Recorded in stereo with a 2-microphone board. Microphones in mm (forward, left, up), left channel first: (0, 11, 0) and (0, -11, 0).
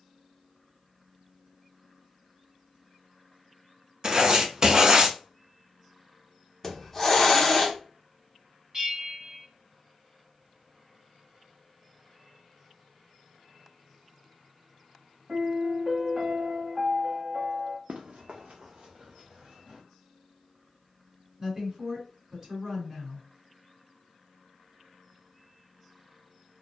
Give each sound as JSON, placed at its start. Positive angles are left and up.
{"t": 4.0, "sound": "writing", "side_deg": -35, "distance_m": 0.7}
{"t": 6.6, "sound": "a hiss", "side_deg": 15, "distance_m": 0.9}
{"t": 8.7, "sound": "a bell", "side_deg": -35, "distance_m": 2.5}
{"t": 15.3, "sound": "a piano", "side_deg": -20, "distance_m": 1.1}
{"t": 17.9, "sound": "running footsteps", "side_deg": -75, "distance_m": 0.9}
{"t": 21.4, "sound": "a woman speaking", "side_deg": -30, "distance_m": 2.5}